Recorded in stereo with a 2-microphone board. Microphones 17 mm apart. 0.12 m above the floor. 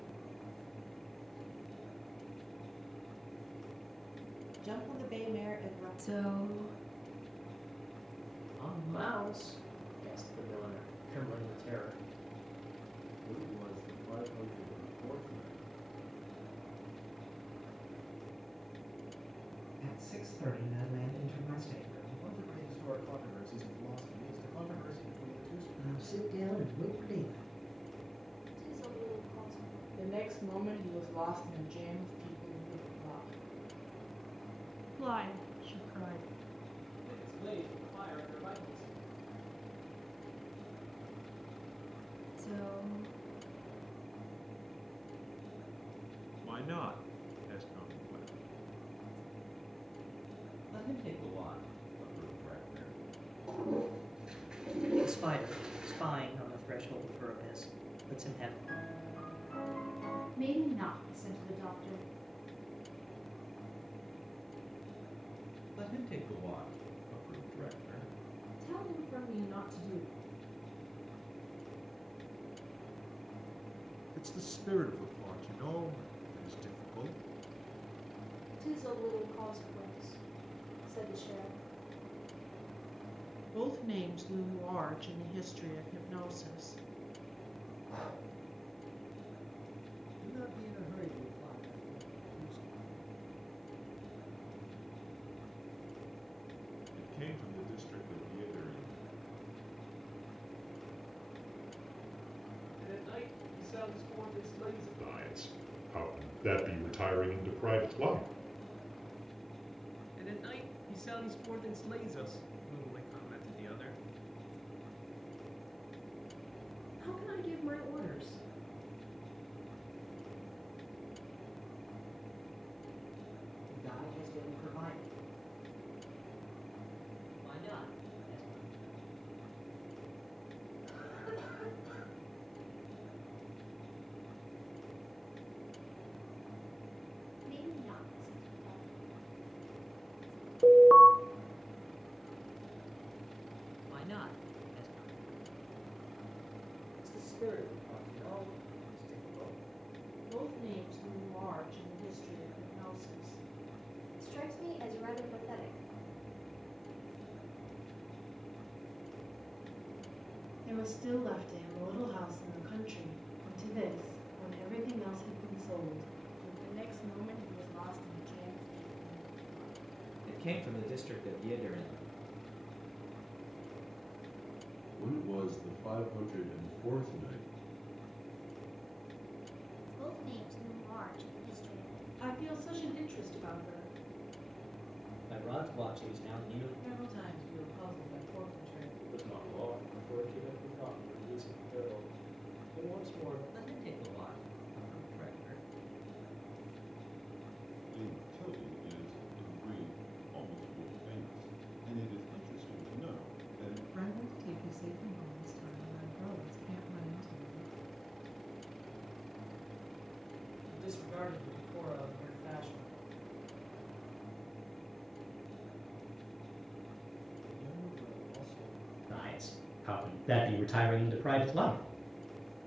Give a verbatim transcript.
Jump on the Bay Mare and Grotto. On the mouse? Gasped the villainer, trembling with terror. Who was the five hundred fourth man? At six thirty, Ned Land entered my stateroom. One of the great historic controversies in philosophy is the controversy between the two schools. Now sit down and wait for daylight. It is a little possible. The next moment, he was lost in a jam of people who would apply. Fly, she cried. Minutes blazed with the fire of their rifles. So... Why not? Asked Malcolm quietly. Let him take the lot, approved Fred fairly. The spider, spying on the threshold of her abyss, puts him heavily. Maybe not, assented the doctor. Let him take the lot, approved Rector. Tell him from me not to do. It's the spirit of the part, you know, that is difficult. Tis of little consequence, said the sheriff. Both names loom large in the history of hypnosis. Do not be in a hurry to apply that form profusely. It came from the district of Ytterine. And at night, he sallies forth and slays it. Besides, how can that be retiring into private life? And at night, he sallies forth and slays us, gloomily commented the other. How can I give my orders? The guide has been provided. Why not? Asked Malcolm Bell. Maybe not, assented the doctor. Why not? Asked Malcolm Bell. It's the spirit of the part, you know, that is difficult. Both names loom large in the history of hypnosis. Strikes me as rather pathetic. There was still left to him a little house in the country, and to this, when everything else had been sold. Yet the next moment he was lost in a jam of people who would apply. It came from the district of Ytterine. When was the five hundred fourth night? Both names loom large in the history of him. I feel such an interest about her. By Rod's watch, it was now nearly... Several times we were puzzled by portraiture. It was not long before she had forgotten her recent peril. And once more... Let him take the lot, approved Rector. Lady Kilby is, in brief, almost world famous. And it is interesting to know that in... Ride where to take you safely home this time where umbrellas can't run into you. He disregarded the decora of mere fashion. The younger brother also... Besides, how can that be retiring into private life?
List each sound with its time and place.
4.6 s a woman speaking: 20° right (ahead or behind), 3.5 m
6.0 s a woman speaking: 5° left (ahead or behind), 1.1 m
8.6 s a man speaking: 10° left (ahead or behind), 3 m
13.2 s a man speaking: 45° left (ahead or behind), 3.5 m
19.8 s a man speaking: 10° left (ahead or behind), 2.5 m
22.2 s a man speaking: 70° left (ahead or behind), 5 m
25.8 s a man speaking: 10° left (ahead or behind), 2.5 m
28.6 s a woman speaking: 15° right (ahead or behind), 4 m
30.0 s a woman speaking: 40° right (ahead or behind), 3.5 m
35.0 s a woman speaking: 20° right (ahead or behind), 1.1 m
37.1 s a man speaking: 45° left (ahead or behind), 3.5 m
42.4 s a woman speaking: 5° right (ahead or behind), 1.3 m
46.4 s a man speaking: 20° right (ahead or behind), 1.1 m
50.7 s a man speaking: 15° left (ahead or behind), 3 m
53.5 s a toilet flushing: 45° right (ahead or behind), 1.6 m
55.0 s a man speaking: 40° right (ahead or behind), 1.9 m
58.6 s a piano: 60° left (ahead or behind), 2.5 m
60.4 s a woman speaking: centre (ahead or behind), 1.6 m
65.8 s a man speaking: 50° left (ahead or behind), 2.0 m
68.6 s a woman speaking: 25° left (ahead or behind), 4 m
74.2 s a man speaking: 20° left (ahead or behind), 1.1 m
78.6 s a woman speaking: 55° left (ahead or behind), 4 m
83.5 s a woman speaking: 5° right (ahead or behind), 1.3 m
87.9 s breathing: 70° left (ahead or behind), 4.5 m
90.2 s a man speaking: 5° left (ahead or behind), 1.5 m
97.0 s a man speaking: 20° left (ahead or behind), 1.2 m
102.8 s a man speaking: 40° left (ahead or behind), 4 m
105.0 s a man speaking: 40° right (ahead or behind), 2.5 m
110.2 s a man speaking: 30° left (ahead or behind), 1.3 m
117.0 s a woman speaking: 35° left (ahead or behind), 1.4 m
123.7 s a man speaking: 65° left (ahead or behind), 3.5 m
127.4 s a man speaking: 55° left (ahead or behind), 4 m
130.8 s a cough: 30° left (ahead or behind), 4.5 m
137.5 s a woman speaking: centre (ahead or behind), 2.5 m
140.6 s an alarm: 25° left (ahead or behind), 0.9 m
143.9 s a man speaking: centre (ahead or behind), 1.1 m
147.0 s a man speaking: centre (ahead or behind), 4.5 m
150.3 s a woman speaking: centre (ahead or behind), 2.5 m
154.2 s a woman speaking: 65° left (ahead or behind), 5 m
160.7 s a woman speaking: 30° right (ahead or behind), 3 m
166.6 s a woman speaking: 30° left (ahead or behind), 2 m
170.3 s a man speaking: 5° right (ahead or behind), 2.5 m
175.0 s a man speaking: 65° left (ahead or behind), 3 m
180.0 s a woman speaking: 35° left (ahead or behind), 1.9 m
182.2 s a woman speaking: 60° left (ahead or behind), 3 m
185.3 s a man speaking: 20° right (ahead or behind), 4 m
186.8 s a woman speaking: 40° left (ahead or behind), 3 m
189.0 s a man speaking: centre (ahead or behind), 4 m
193.5 s a man speaking: 15° left (ahead or behind), 2 m
197.9 s a man speaking: 30° right (ahead or behind), 2.5 m
203.9 s a woman speaking: 10° right (ahead or behind), 1.1 m
210.7 s a man speaking: 25° right (ahead or behind), 4 m
217.4 s a man speaking: 15° left (ahead or behind), 3.5 m
219.1 s a man speaking: 15° left (ahead or behind), 2.0 m